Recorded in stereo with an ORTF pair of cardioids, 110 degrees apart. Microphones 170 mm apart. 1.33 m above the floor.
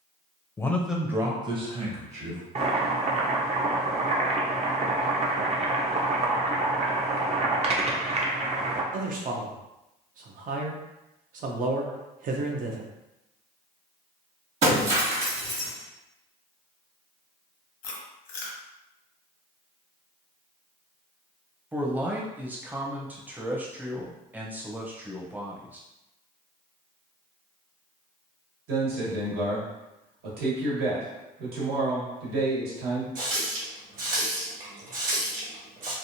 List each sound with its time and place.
0.6 s a man speaking: 20° left, 0.7 m; by 2.4 s 45° right, 1.6 m
2.5 s boiling: 40° right, 0.8 m
8.9 s a man speaking: 50° right, 0.8 m
14.6 s breaking glass: 40° right, 1.4 m
17.8 s chewing: 65° left, 1.0 m
21.7 s a man speaking: 10° right, 0.8 m
28.7 s a man speaking: 70° right, 1.5 m
33.1 s a running tap: 50° right, 1.6 m